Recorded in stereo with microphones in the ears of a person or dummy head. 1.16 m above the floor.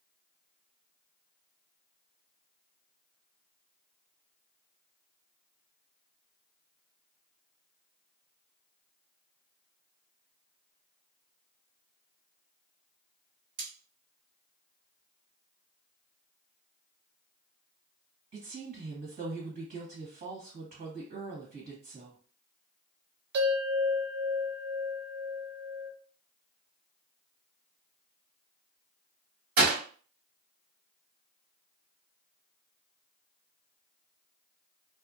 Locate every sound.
13.6 s cutlery clinking: 45° right (ahead or behind), 1.3 m
18.3 s a woman speaking: 45° right (ahead or behind), 1.5 m
23.3 s a bell: 55° right (ahead or behind), 0.9 m
29.6 s a gunshot: 50° right (ahead or behind), 1.4 m